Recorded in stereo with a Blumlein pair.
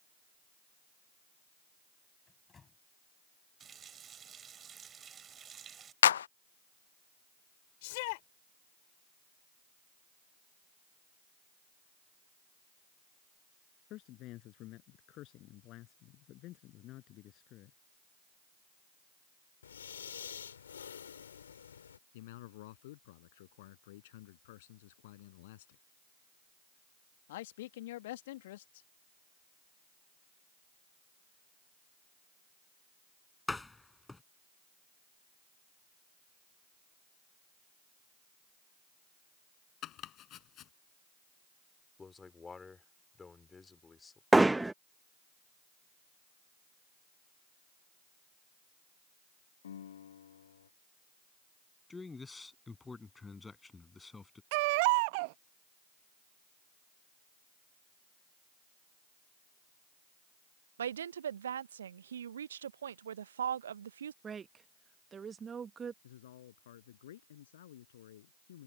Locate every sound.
2.3 s a microwave: 15° left
3.6 s a running tap: 25° right
6.0 s a clap: 65° left
7.8 s a shout: 50° left
13.9 s a man speaking: 35° left
19.6 s breathing: 70° left
22.1 s a man speaking: 55° left
27.3 s a man speaking: 55° left
33.5 s a door slam: 5° left
39.8 s chopping: 35° left
42.0 s a man speaking: 15° left
44.3 s hammering: 5° right
49.6 s a piano: 65° left
51.9 s a man speaking: 10° left
54.5 s a baby crying: 45° right
60.8 s a woman speaking: 65° right
64.2 s a woman speaking: 20° right
66.0 s a woman speaking: 60° left